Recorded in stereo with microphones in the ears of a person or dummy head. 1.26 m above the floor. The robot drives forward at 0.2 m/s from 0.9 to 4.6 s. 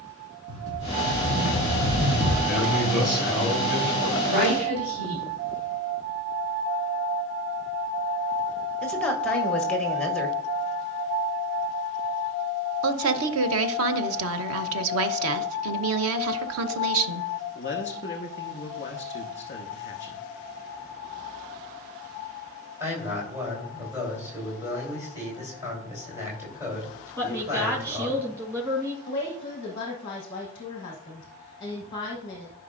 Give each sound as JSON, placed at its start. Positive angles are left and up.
{"t": 0.5, "sound": "a rattle", "side_deg": -75, "distance_m": 1.9}
{"t": 2.5, "sound": "a man speaking", "side_deg": 0, "distance_m": 4.0}
{"t": 4.0, "sound": "a woman speaking", "side_deg": -40, "distance_m": 3.5}
{"t": 8.8, "sound": "a woman speaking", "side_deg": 5, "distance_m": 1.0}
{"t": 12.8, "sound": "a woman speaking", "side_deg": -75, "distance_m": 0.8}
{"t": 17.6, "sound": "a man speaking", "side_deg": 35, "distance_m": 1.1}
{"t": 22.8, "sound": "a man speaking", "side_deg": -15, "distance_m": 3.5}
{"t": 27.2, "sound": "a woman speaking", "side_deg": -15, "distance_m": 1.6}
{"t": 29.1, "sound": "a woman speaking", "side_deg": 25, "distance_m": 1.1}